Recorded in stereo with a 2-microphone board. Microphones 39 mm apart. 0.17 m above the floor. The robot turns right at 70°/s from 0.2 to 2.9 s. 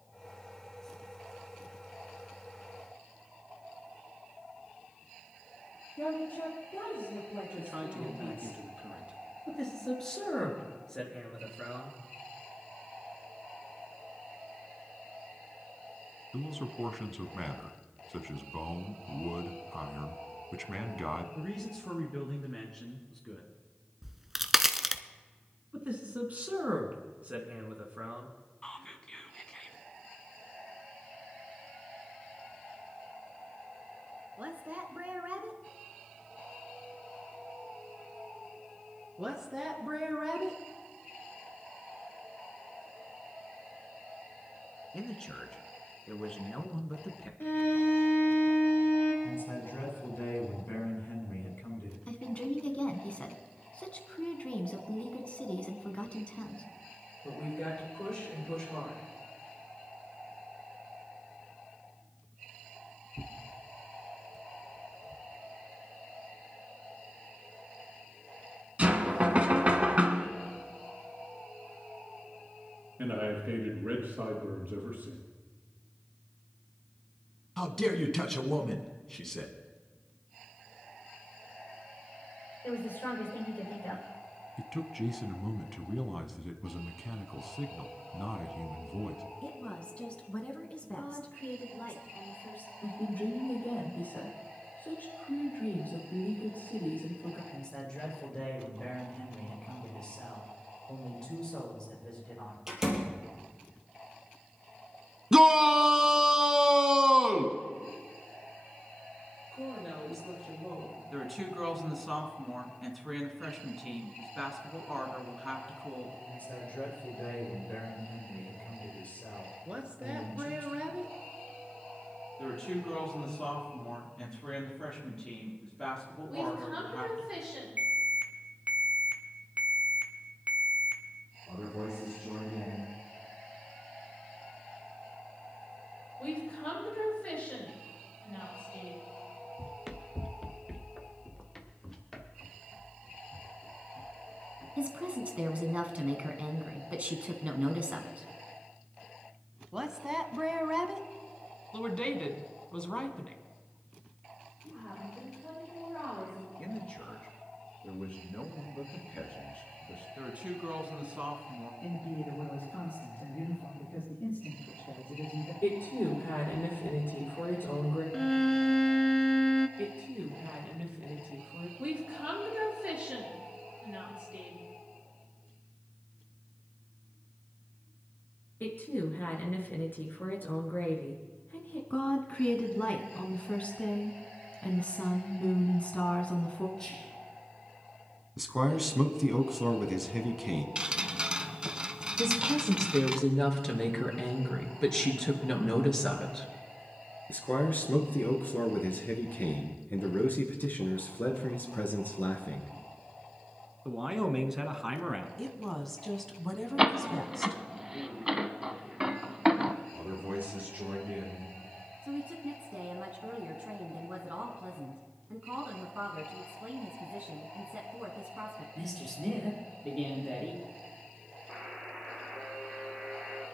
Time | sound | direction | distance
6.0 | a woman speaking | 60° left (ahead or behind) | 4 m
7.5 | a man speaking | 35° right (ahead or behind) | 2.5 m
9.5 | a man speaking | 15° left (ahead or behind) | 3 m
16.3 | a man speaking | centre (ahead or behind) | 1.0 m
21.4 | a man speaking | 10° left (ahead or behind) | 1.7 m
24.0 | a crack | 5° right (ahead or behind) | 0.6 m
25.7 | a man speaking | 40° right (ahead or behind) | 2 m
28.6 | whispering | 25° left (ahead or behind) | 1.2 m
34.4 | a woman speaking | 45° right (ahead or behind) | 1.6 m
39.2 | a woman speaking | 20° right (ahead or behind) | 2.5 m
44.9 | a man speaking | 20° left (ahead or behind) | 1.8 m
47.4 | a violin | 80° left | 2.5 m
49.2 | a man speaking | 75° left (ahead or behind) | 6.5 m
52.1 | a woman speaking | 35° left (ahead or behind) | 1.5 m
57.2 | a woman speaking | 25° left (ahead or behind) | 7.5 m
63.2 | tearing paper | 15° right (ahead or behind) | 1.5 m
68.8 | knocking | 35° right (ahead or behind) | 1.1 m
73.0 | a man speaking | 60° right (ahead or behind) | 3 m
77.6 | a man speaking | 10° left (ahead or behind) | 1.6 m
82.6 | a woman speaking | 80° left | 7 m
84.6 | a man speaking | centre (ahead or behind) | 1.1 m
89.4 | a woman speaking | 35° left (ahead or behind) | 2 m
90.9 | a woman speaking | 70° left (ahead or behind) | 4.5 m
92.8 | a woman speaking | 50° left (ahead or behind) | 7 m
97.5 | a man speaking | 20° left (ahead or behind) | 7.5 m
102.7 | a door slam | 10° right (ahead or behind) | 4 m
105.3 | a shout | 15° right (ahead or behind) | 1.3 m
109.5 | a woman speaking | centre (ahead or behind) | 7 m
111.1 | a woman speaking | centre (ahead or behind) | 2 m
116.3 | a man speaking | 40° left (ahead or behind) | 7 m
119.7 | a woman speaking | 35° right (ahead or behind) | 2 m
122.4 | a woman speaking | 20° left (ahead or behind) | 4.5 m
126.3 | a woman speaking | 15° right (ahead or behind) | 7 m
127.8 | an alarm | 45° right (ahead or behind) | 1.3 m
131.5 | a man speaking | 15° right (ahead or behind) | 5 m
136.2 | a woman speaking | 30° left (ahead or behind) | 7.5 m
139.6 | running footsteps | 15° right (ahead or behind) | 0.7 m
144.8 | a woman speaking | 35° right (ahead or behind) | 1.4 m
149.7 | a woman speaking | 15° right (ahead or behind) | 1.0 m
151.7 | a woman speaking | 30° left (ahead or behind) | 1.5 m
154.6 | a woman speaking | centre (ahead or behind) | 7 m
156.6 | a man speaking | 30° left (ahead or behind) | 3 m
160.2 | a woman speaking | 40° right (ahead or behind) | 1.8 m
161.8 | a man speaking | 65° left (ahead or behind) | 4 m
165.6 | a woman speaking | 80° left | 6 m
168.1 | a violin | 10° left (ahead or behind) | 0.5 m
169.8 | a woman speaking | 45° right (ahead or behind) | 3 m
171.8 | a woman speaking | 35° right (ahead or behind) | 4 m
178.6 | a woman speaking | 60° left (ahead or behind) | 2.5 m
181.9 | a woman speaking | 40° left (ahead or behind) | 1.4 m
186.8 | whispering | 15° left (ahead or behind) | 7 m
188.4 | a man speaking | 5° right (ahead or behind) | 1.2 m
190.8 | dripping | 20° right (ahead or behind) | 0.6 m
192.2 | a woman speaking | 15° left (ahead or behind) | 2.5 m
197.3 | a man speaking | 55° left (ahead or behind) | 2 m
203.8 | a man speaking | 10° right (ahead or behind) | 1.3 m
205.4 | a woman speaking | 10° left (ahead or behind) | 1.3 m
206.8 | a door slam | 15° right (ahead or behind) | 0.8 m
209.9 | a man speaking | 50° right (ahead or behind) | 4.5 m
212.0 | a woman speaking | 40° right (ahead or behind) | 1.4 m
218.8 | a man speaking | 5° left (ahead or behind) | 4.5 m
221.5 | a buzzer | 10° left (ahead or behind) | 5.5 m